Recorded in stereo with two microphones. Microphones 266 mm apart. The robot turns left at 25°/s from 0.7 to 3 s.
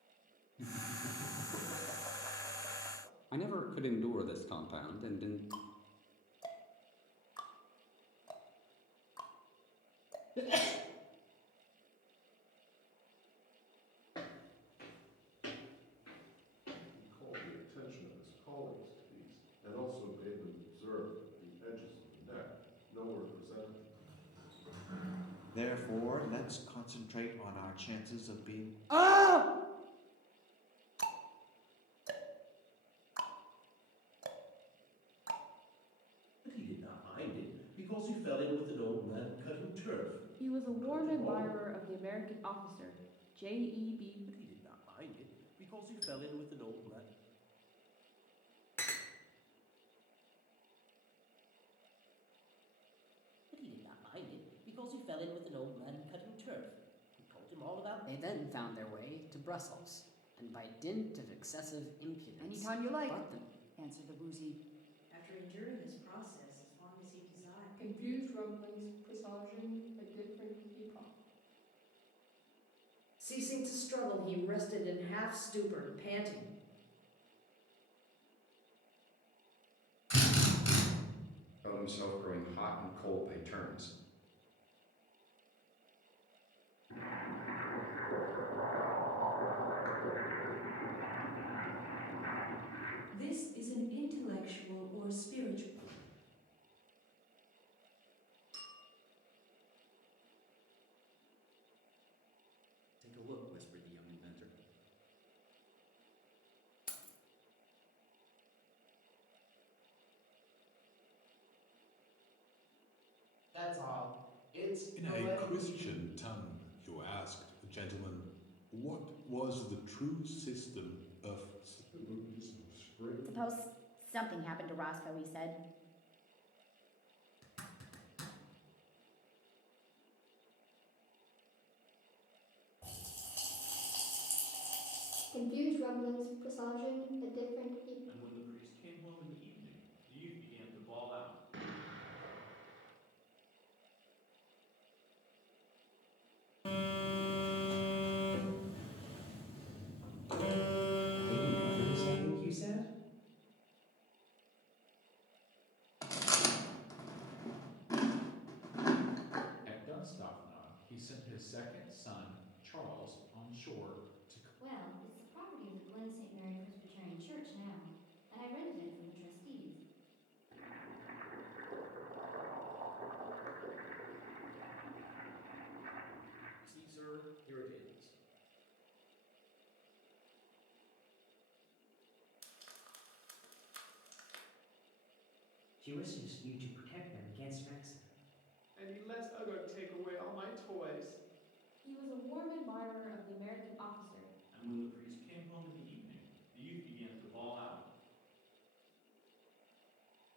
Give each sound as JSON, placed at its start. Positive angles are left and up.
{"t": 0.6, "sound": "laughter", "side_deg": 30, "distance_m": 1.3}
{"t": 3.3, "sound": "a man speaking", "side_deg": 25, "distance_m": 0.6}
{"t": 5.5, "sound": "ticking", "side_deg": 15, "distance_m": 0.7}
{"t": 10.4, "sound": "a sneeze", "side_deg": 25, "distance_m": 0.9}
{"t": 14.2, "sound": "footsteps", "side_deg": 15, "distance_m": 1.9}
{"t": 16.9, "sound": "a man speaking", "side_deg": 30, "distance_m": 4.0}
{"t": 23.9, "sound": "a sliding door", "side_deg": -15, "distance_m": 1.0}
{"t": 25.5, "sound": "a man speaking", "side_deg": 25, "distance_m": 0.8}
{"t": 28.9, "sound": "a scream", "side_deg": -10, "distance_m": 0.7}
{"t": 31.0, "sound": "ticking", "side_deg": -60, "distance_m": 0.6}
{"t": 36.4, "sound": "a man speaking", "side_deg": 55, "distance_m": 4.0}
{"t": 40.4, "sound": "a woman speaking", "side_deg": -5, "distance_m": 0.7}
{"t": 44.3, "sound": "a man speaking", "side_deg": -10, "distance_m": 0.7}
{"t": 46.0, "sound": "a squeak", "side_deg": 50, "distance_m": 0.5}
{"t": 48.8, "sound": "a clink", "side_deg": 10, "distance_m": 0.7}
{"t": 53.5, "sound": "a man speaking", "side_deg": -20, "distance_m": 0.8}
{"t": 58.1, "sound": "a man speaking", "side_deg": 10, "distance_m": 0.6}
{"t": 62.4, "sound": "a woman speaking", "side_deg": -10, "distance_m": 0.6}
{"t": 65.1, "sound": "a woman speaking", "side_deg": 30, "distance_m": 2.5}
{"t": 67.8, "sound": "a woman speaking", "side_deg": 10, "distance_m": 3.0}
{"t": 73.2, "sound": "a woman speaking", "side_deg": 40, "distance_m": 1.9}
{"t": 80.1, "sound": "a drill", "side_deg": 70, "distance_m": 2.5}
{"t": 81.6, "sound": "a man speaking", "side_deg": 45, "distance_m": 2.0}
{"t": 86.9, "sound": "boiling", "side_deg": 70, "distance_m": 3.0}
{"t": 93.1, "sound": "a woman speaking", "side_deg": 55, "distance_m": 3.0}
{"t": 95.7, "sound": "a whoosh", "side_deg": 10, "distance_m": 3.5}
{"t": 98.5, "sound": "a bell", "side_deg": 45, "distance_m": 4.0}
{"t": 103.0, "sound": "a man speaking", "side_deg": -45, "distance_m": 1.0}
{"t": 106.9, "sound": "keys jangling", "side_deg": 30, "distance_m": 0.9}
{"t": 113.5, "sound": "a woman speaking", "side_deg": -20, "distance_m": 3.5}
{"t": 115.0, "sound": "a man speaking", "side_deg": 25, "distance_m": 0.9}
{"t": 121.9, "sound": "a man speaking", "side_deg": 30, "distance_m": 2.5}
{"t": 123.2, "sound": "a woman speaking", "side_deg": 5, "distance_m": 0.6}
{"t": 127.4, "sound": "a zipper", "side_deg": 75, "distance_m": 1.3}
{"t": 132.8, "sound": "a pop", "side_deg": 5, "distance_m": 3.0}
{"t": 135.3, "sound": "a woman speaking", "side_deg": 15, "distance_m": 1.3}
{"t": 138.1, "sound": "a man speaking", "side_deg": 25, "distance_m": 1.9}
{"t": 141.5, "sound": "an explosion", "side_deg": -45, "distance_m": 0.8}
{"t": 146.7, "sound": "a phone buzzing", "side_deg": 20, "distance_m": 1.2}
{"t": 151.2, "sound": "a woman speaking", "side_deg": 35, "distance_m": 3.0}
{"t": 156.0, "sound": "chewing", "side_deg": 10, "distance_m": 0.9}
{"t": 159.7, "sound": "a man speaking", "side_deg": 30, "distance_m": 1.3}
{"t": 164.6, "sound": "a woman speaking", "side_deg": -20, "distance_m": 3.0}
{"t": 170.5, "sound": "boiling", "side_deg": -25, "distance_m": 1.3}
{"t": 176.6, "sound": "a man speaking", "side_deg": 60, "distance_m": 1.7}
{"t": 182.4, "sound": "frying", "side_deg": -50, "distance_m": 1.1}
{"t": 185.8, "sound": "a man speaking", "side_deg": 25, "distance_m": 1.6}
{"t": 188.8, "sound": "a man speaking", "side_deg": 5, "distance_m": 2.0}
{"t": 191.8, "sound": "a woman speaking", "side_deg": 15, "distance_m": 3.0}
{"t": 194.5, "sound": "a man speaking", "side_deg": -35, "distance_m": 3.5}